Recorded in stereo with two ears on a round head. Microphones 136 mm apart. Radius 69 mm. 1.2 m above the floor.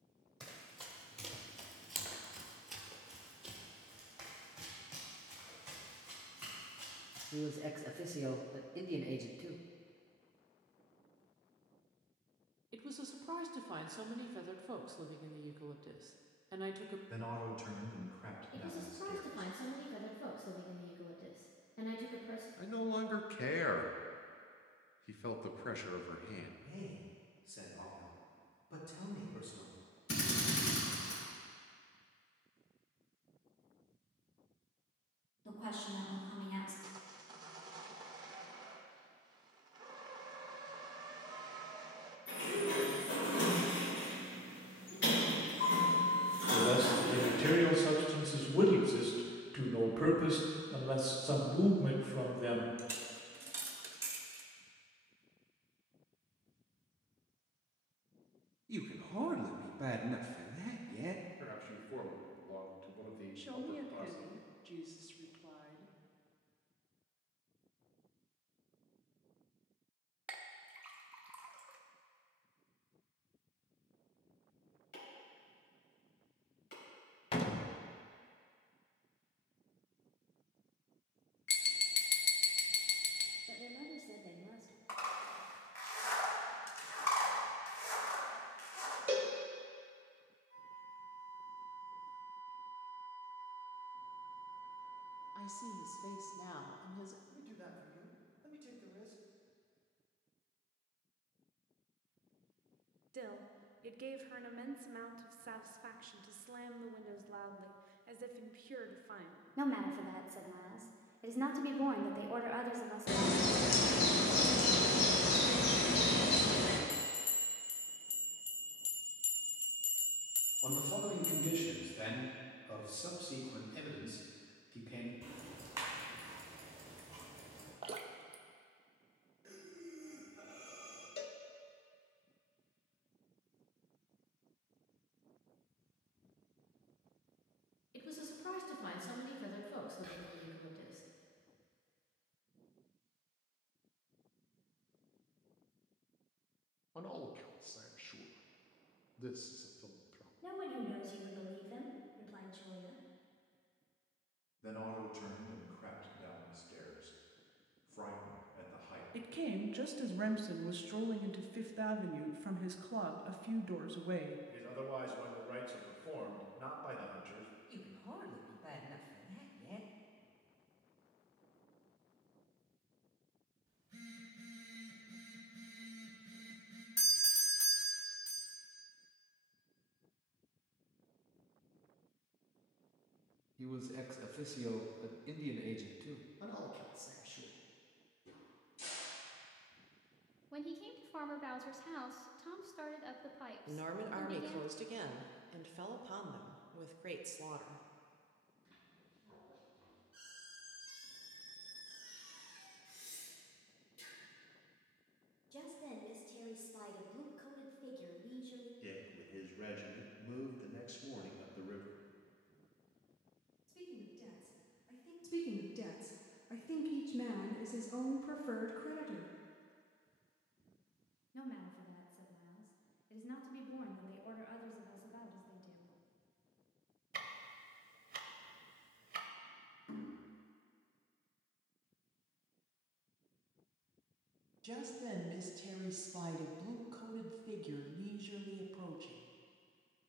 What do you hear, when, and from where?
0.4 s running footsteps: 5° left (ahead or behind), 2.5 m; by 7.2 s 5° right (ahead or behind), 5.5 m
7.3 s a man speaking: 20° right (ahead or behind), 0.6 m
12.7 s a woman speaking: 25° right (ahead or behind), 0.6 m
17.1 s a man speaking: 10° left (ahead or behind), 2 m
18.5 s a woman speaking: 70° left (ahead or behind), 1.0 m
22.6 s a man speaking: 75° left (ahead or behind), 0.7 m
26.6 s a man speaking: 60° left (ahead or behind), 2.5 m
30.1 s a drill: 70° left (ahead or behind), 3 m
35.5 s a woman speaking: 45° left (ahead or behind), 3 m
36.8 s sawing: 30° right (ahead or behind), 0.7 m
42.3 s a sliding door: 80° left, 3 m
46.5 s a man speaking: centre (ahead or behind), 2 m
52.8 s a dropped coin: 15° right (ahead or behind), 1.0 m
58.7 s a man speaking: 20° right (ahead or behind), 0.5 m
61.4 s a man speaking: 70° left (ahead or behind), 1.4 m
63.4 s a woman speaking: centre (ahead or behind), 0.9 m
70.3 s a clink: 10° right (ahead or behind), 0.6 m
74.9 s chopping: 70° left (ahead or behind), 3 m
77.3 s a door slam: 35° left (ahead or behind), 0.6 m
81.5 s tapping: 80° left, 0.7 m
83.5 s a woman speaking: 20° right (ahead or behind), 0.6 m
84.9 s a zipper: 20° left (ahead or behind), 1.4 m
89.1 s a cowbell: 15° right (ahead or behind), 1.2 m
90.5 s a flute: 50° left (ahead or behind), 3 m
95.3 s a woman speaking: 20° left (ahead or behind), 0.6 m
97.3 s a man speaking: 10° right (ahead or behind), 1.8 m
103.1 s a woman speaking: 60° right (ahead or behind), 0.5 m
109.6 s a woman speaking: 20° right (ahead or behind), 0.7 m
113.1 s a bird: 75° left (ahead or behind), 0.9 m
116.9 s a bell: 80° left, 0.9 m
120.6 s a man speaking: 30° left (ahead or behind), 2.5 m
125.2 s ticking: 20° right (ahead or behind), 1.7 m
127.8 s dripping: 35° right (ahead or behind), 0.5 m
129.4 s breathing: 20° right (ahead or behind), 2.5 m
131.2 s a cowbell: 75° left (ahead or behind), 0.7 m
137.9 s a woman speaking: 65° left (ahead or behind), 1.3 m
140.0 s whispering: 5° left (ahead or behind), 2.5 m
146.9 s a man speaking: 10° left (ahead or behind), 0.7 m
150.4 s a woman speaking: 10° left (ahead or behind), 1.5 m
154.6 s a man speaking: 70° left (ahead or behind), 1.7 m
159.1 s a woman speaking: 75° right (ahead or behind), 0.7 m
164.5 s a man speaking: 10° right (ahead or behind), 1.6 m
167.7 s a man speaking: 10° left (ahead or behind), 2.5 m
173.7 s a phone buzzing: 25° right (ahead or behind), 1.4 m
177.0 s a doorbell: 20° left (ahead or behind), 1.5 m
183.6 s a man speaking: 25° right (ahead or behind), 1.2 m
186.4 s a man speaking: 55° left (ahead or behind), 1.7 m
188.2 s a crack: 45° left (ahead or behind), 3 m
190.5 s a woman speaking: centre (ahead or behind), 0.6 m
193.7 s a woman speaking: 50° right (ahead or behind), 0.6 m
198.7 s a squeak: 10° right (ahead or behind), 3 m
202.8 s breathing: 50° left (ahead or behind), 1.6 m
205.5 s a woman speaking: 25° left (ahead or behind), 1.5 m
208.8 s a man speaking: 50° left (ahead or behind), 1.5 m
213.7 s a woman speaking: centre (ahead or behind), 3 m
215.2 s a woman speaking: 20° left (ahead or behind), 0.8 m
221.3 s a woman speaking: 60° left (ahead or behind), 1.1 m
227.1 s ticking: 60° right (ahead or behind), 0.7 m
229.9 s knocking: 75° left (ahead or behind), 2.5 m
234.6 s a woman speaking: 30° right (ahead or behind), 1.1 m